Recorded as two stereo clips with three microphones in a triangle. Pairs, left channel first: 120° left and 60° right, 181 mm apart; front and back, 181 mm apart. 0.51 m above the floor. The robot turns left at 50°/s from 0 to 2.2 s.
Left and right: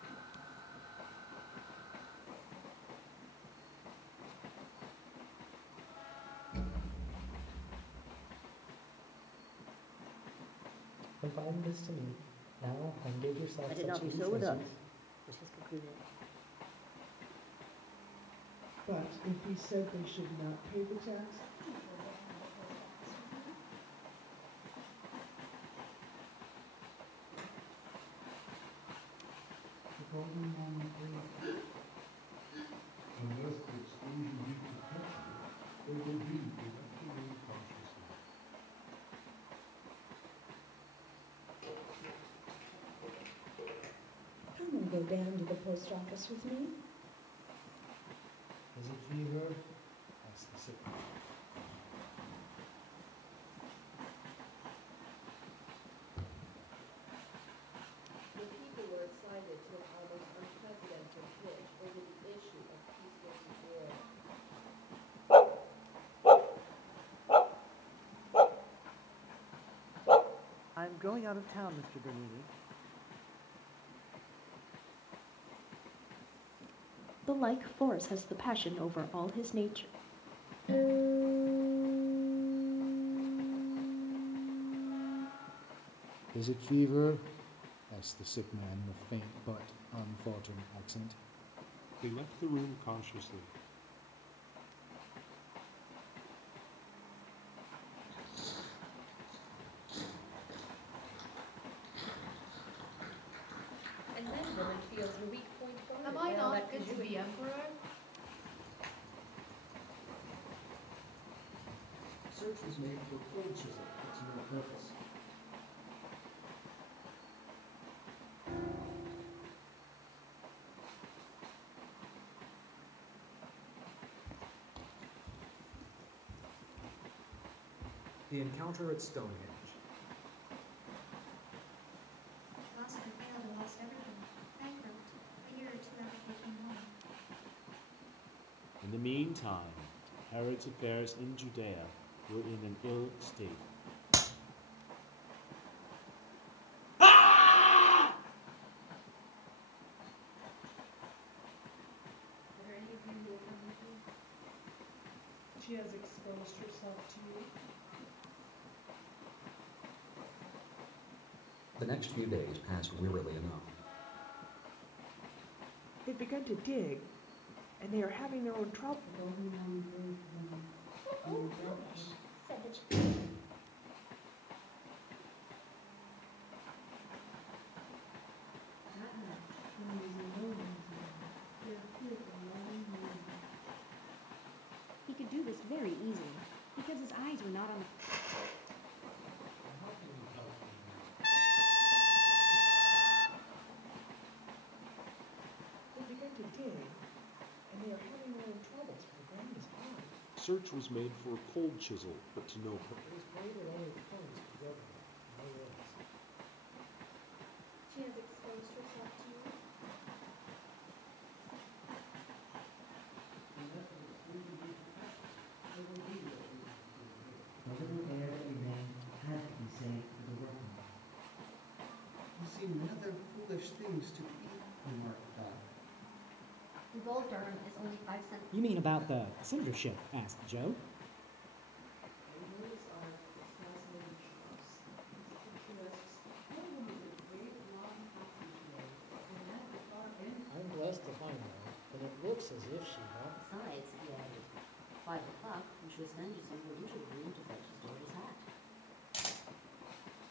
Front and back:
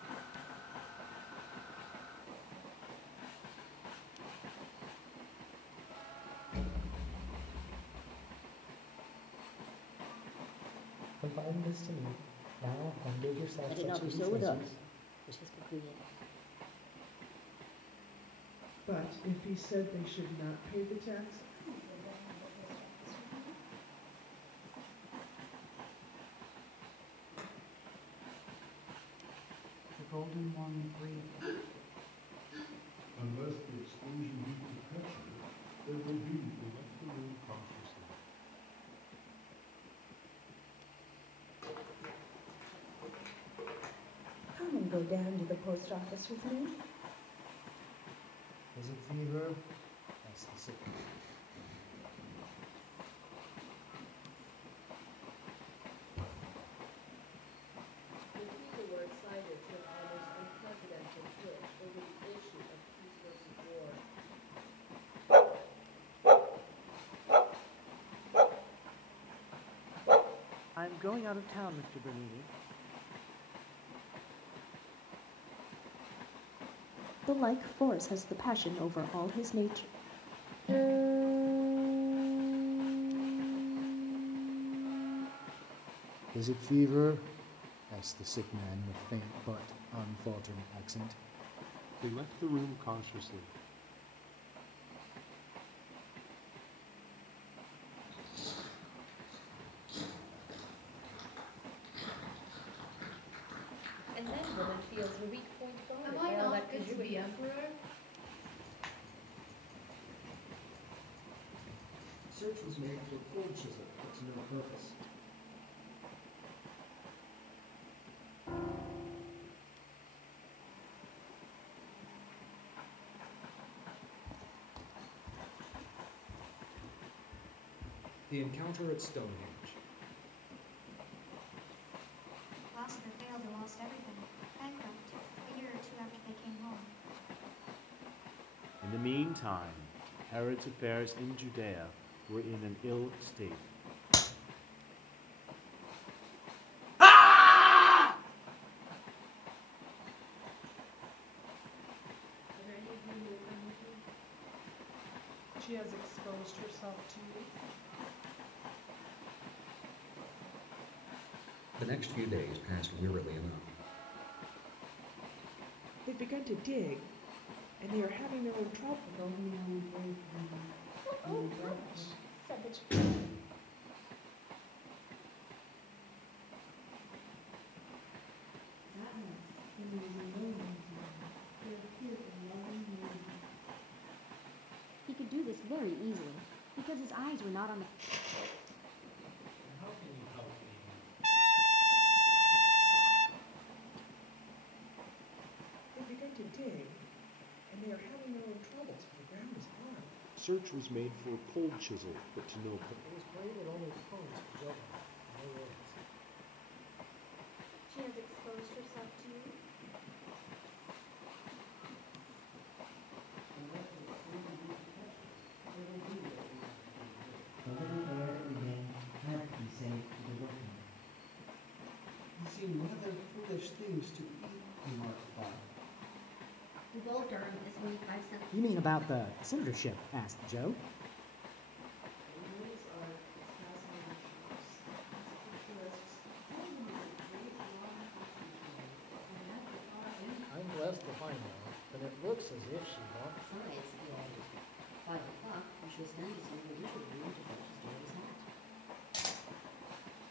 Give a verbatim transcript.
Confide this to me. Now undo yourself such decisions. But if he said they should not pay the tax, the golden one agreed. Unless the exclusion be perpetual, there will be electoral prophecy. Come and go down to the post office with me. Is it fever? Nice to see. The people were excited to an almost unprecedented pitch over the issue of peace versus war. I'm going out of town, Mister Bernini. The like force has the passion over all his nature. Is it fever? Asked the sick man with faint but unfaltering accent. He left the room cautiously. And then woman feels her weak point guarded. Am I not fit to be emperor? Search was made for cord chisel, but to no purpose. The encounter at Stonehenge. Lassiter failed and lost everything. Bankrupt. A year or two after they came home. In the meantime, Herod's affairs in Judea were in an ill state. Ah! Are there any of you who will come with me? She has exposed herself to you. The next few days passed wearily enough. They've begun to dig, and they are having their own trouble. The golden one gave them new brothers. That night, when he was alone in his room, there appeared a lovely maiden. He could do this very easily, because his eyes were not on the... How can you help me? They began to dig, and they are having their own troubles, for the ground is hard. Search was made for a cold chisel, but to no purpose. It was prayed that only tongues could judge them, no words. She has exposed herself to you. Unless the exclusion be perpetual, there will be no heaven and air that remain had to be saved for the workmen. You seem rather foolish things to eat, remarked Doc. The gold dirham is only five cents. You mean about the cinder ship? Asked Joe. Noah's Ark is fascinating shops. It's picturesque. One of them is a great long passageway, and at the far end... I'm blessed to find her, but it looks as if she walked... Besides, he added, five o'clock, Monsieur Stangerson will usually be in to fetch his daughter's hat.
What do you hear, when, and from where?
6.5 s an explosion: 155° left, 5.5 m
11.2 s a man speaking: 120° right, 2 m
13.7 s a woman speaking: 5° left, 1.0 m
18.9 s a woman speaking: 20° right, 1.7 m
21.5 s a woman speaking: 175° left, 3.5 m
27.4 s chopping: 100° left, 9.5 m
30.0 s a woman speaking: 90° right, 3.5 m
31.4 s a gasp: 90° left, 7 m
33.2 s a man speaking: 90° left, 9.5 m
36.6 s a man speaking: 125° left, 2 m
41.6 s a rattle: 75° left, 3.5 m
44.5 s a woman speaking: 100° right, 2 m
48.8 s a man speaking: 75° left, 2 m
50.8 s crushing: 160° right, 2.5 m
56.2 s a cupboard door: 175° right, 1.7 m
58.4 s a woman speaking: 25° right, 1.8 m
65.3 s a dog barking: 175° right, 0.6 m
70.8 s a man speaking: 115° right, 0.7 m
77.3 s a woman speaking: 45° left, 0.9 m
80.7 s a guitar: 115° left, 5.5 m
86.3 s a man speaking: 135° left, 0.7 m
92.0 s a man speaking: 130° left, 0.8 m
98.0 s chewing: 65° left, 8 m
104.2 s a woman speaking: 145° left, 2 m
106.0 s a woman speaking: 30° left, 2.5 m
108.2 s ticking: 90° right, 3 m
112.3 s a man speaking: 140° left, 5 m
118.5 s a piano: 60° right, 1.9 m
124.3 s footsteps: 130° right, 0.5 m; by 128.0 s 105° right, 2.5 m
128.3 s a man speaking: 10° left, 1.8 m
132.7 s a woman speaking: 85° right, 4.5 m
138.8 s a man speaking: 105° left, 0.9 m
144.1 s a clap: 20° right, 0.7 m
147.0 s a scream: 90° left, 0.9 m
152.5 s a woman speaking: 85° left, 8.5 m
155.6 s a woman speaking: 90° left, 2.5 m
161.8 s a man speaking: 175° right, 1.8 m
166.1 s a woman speaking: 160° right, 1.2 m
169.1 s a woman speaking: 135° left, 2.5 m
171.1 s a woman speaking: 70° left, 2 m
172.9 s a door slam: 80° left, 6.5 m
178.9 s a woman speaking: 125° left, 7 m
185.1 s a woman speaking: 125° left, 0.9 m
188.0 s crumpling: 135° right, 1.8 m
189.7 s a man speaking: 80° left, 9 m
191.2 s a trumpet: 125° left, 0.5 m
195.9 s a woman speaking: 15° right, 2.5 m
200.4 s a man speaking: 165° left, 0.9 m
203.0 s a man speaking: 125° left, 2.5 m
207.9 s a woman speaking: 95° right, 1.6 m
213.5 s a man speaking: 90° left, 7.5 m
217.7 s a man speaking: 115° left, 7 m
222.4 s a man speaking: 50° right, 3 m
226.9 s a woman speaking: 15° left, 3.5 m
228.5 s a man speaking: 55° right, 0.9 m
232.2 s a woman speaking: 70° left, 9.5 m
236.3 s a woman speaking: 145° left, 6 m
240.5 s a man speaking: 100° right, 1.6 m
243.4 s a woman speaking: 140° right, 4 m
249.1 s a camera shutter: 65° left, 3.5 m